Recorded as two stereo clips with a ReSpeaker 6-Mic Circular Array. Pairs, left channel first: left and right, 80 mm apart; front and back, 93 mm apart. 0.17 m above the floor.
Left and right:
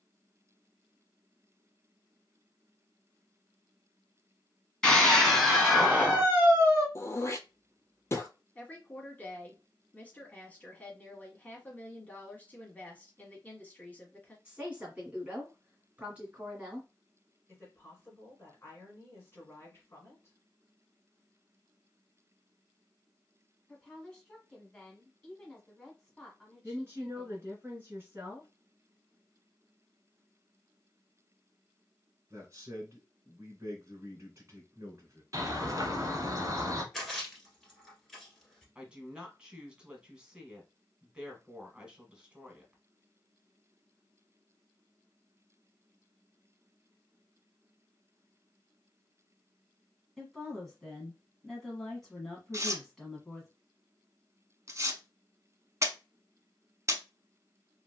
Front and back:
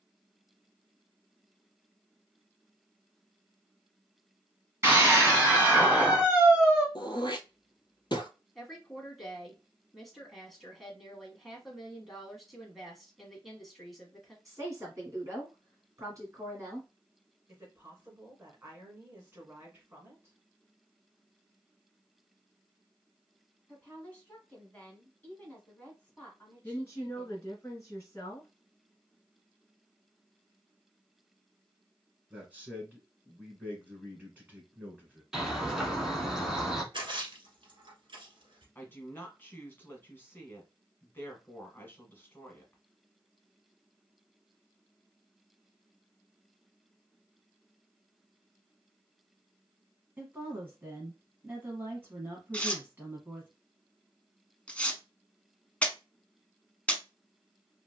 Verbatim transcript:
Every quarter day, Mister Astor had nearly half a million dollars to invest in the industries of the country. Say something, Udo, prompted Coronel. Is it possible that irony is derived from it? Propeller struck him then, even as the red spot on her cheek. Didn't you know the difference yourself? That said, we beg the reader to take note of it. I do not choose to let you see it, therefore I shall destroy it. It follows, then, that the lights were not produced on the fourth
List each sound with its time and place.
4.8 s a scream: 165° left, 1.6 m; by 6.8 s 105° right, 1.6 m
7.0 s throat clearing: 35° left, 0.7 m
8.6 s a woman speaking: 90° left, 1.3 m
14.4 s a woman speaking: 155° right, 2 m
17.5 s a woman speaking: 125° left, 2.0 m
23.7 s a woman speaking: 40° left, 1.7 m
26.6 s a woman speaking: 50° right, 1.2 m
32.3 s a man speaking: 115° right, 1.9 m
35.3 s a bird: 95° right, 1.0 m
36.9 s a splash: straight behind, 1.5 m
38.8 s a woman speaking: 25° right, 1.2 m
50.2 s a woman speaking: 175° left, 1.1 m
52.5 s tearing paper: 70° right, 0.6 m